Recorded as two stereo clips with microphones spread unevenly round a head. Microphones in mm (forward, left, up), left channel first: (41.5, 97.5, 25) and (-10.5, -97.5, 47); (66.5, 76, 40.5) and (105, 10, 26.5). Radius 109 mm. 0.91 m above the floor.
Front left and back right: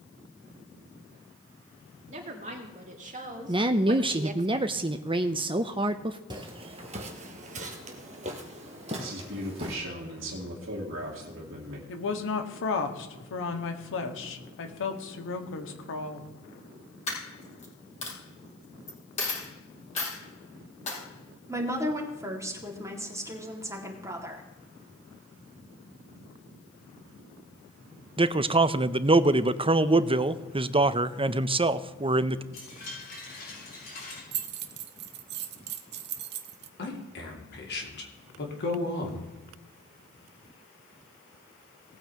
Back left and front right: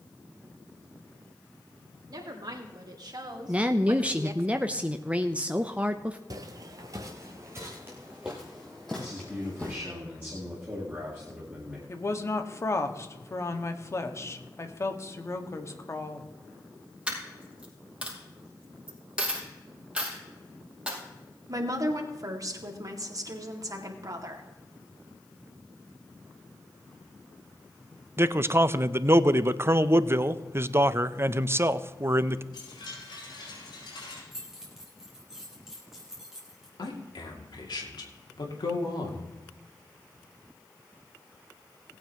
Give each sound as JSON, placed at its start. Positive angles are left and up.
{"t": 2.1, "sound": "a woman speaking", "azimuth_deg": -50, "distance_m": 3.5}
{"t": 3.5, "sound": "a woman speaking", "azimuth_deg": -55, "distance_m": 0.6}
{"t": 6.3, "sound": "footsteps", "azimuth_deg": -60, "distance_m": 1.1}
{"t": 8.9, "sound": "a man speaking", "azimuth_deg": -130, "distance_m": 2.0}
{"t": 11.9, "sound": "a woman speaking", "azimuth_deg": 70, "distance_m": 1.6}
{"t": 17.1, "sound": "a dropped coin", "azimuth_deg": 20, "distance_m": 3.5}
{"t": 21.5, "sound": "a woman speaking", "azimuth_deg": -30, "distance_m": 2.0}
{"t": 28.2, "sound": "a man speaking", "azimuth_deg": -45, "distance_m": 0.5}
{"t": 32.5, "sound": "a chime", "azimuth_deg": 115, "distance_m": 6.5}
{"t": 34.3, "sound": "keys jangling", "azimuth_deg": -140, "distance_m": 0.8}
{"t": 36.8, "sound": "a man speaking", "azimuth_deg": 105, "distance_m": 2.5}